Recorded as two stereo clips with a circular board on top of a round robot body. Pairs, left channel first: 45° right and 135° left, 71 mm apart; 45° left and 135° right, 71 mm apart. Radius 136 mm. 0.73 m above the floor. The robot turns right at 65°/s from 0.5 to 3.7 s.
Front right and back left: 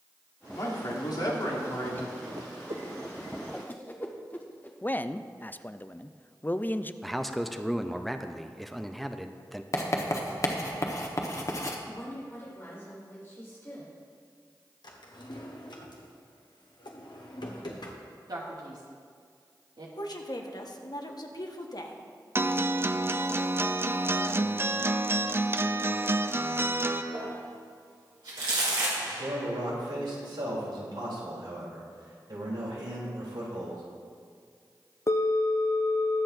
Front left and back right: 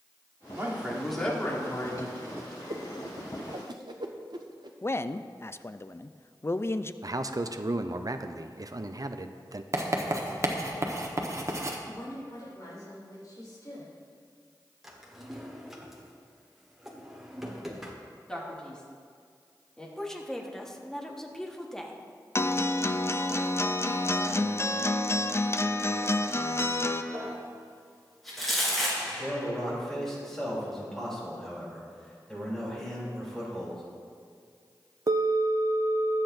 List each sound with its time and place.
0.6 s a man speaking: 80° right, 2.5 m; by 2.3 s 30° left, 2.5 m
2.4 s a whoosh: 160° left, 0.8 m; by 4.7 s 110° right, 0.8 m
4.8 s a man speaking: 10° left, 0.5 m
7.0 s a man speaking: 135° right, 0.6 m
9.7 s writing: 90° right, 1.2 m
11.9 s a woman speaking: 10° left, 4.5 m
14.8 s a drawer: 50° right, 1.3 m
18.3 s a man speaking: 120° left, 2.5 m
20.0 s a woman speaking: 40° right, 1.4 m
22.4 s a guitar: 85° left, 0.6 m
27.1 s crumpling: 130° left, 4 m
29.0 s a man speaking: 130° left, 3.5 m
35.1 s a bell: 95° right, 0.5 m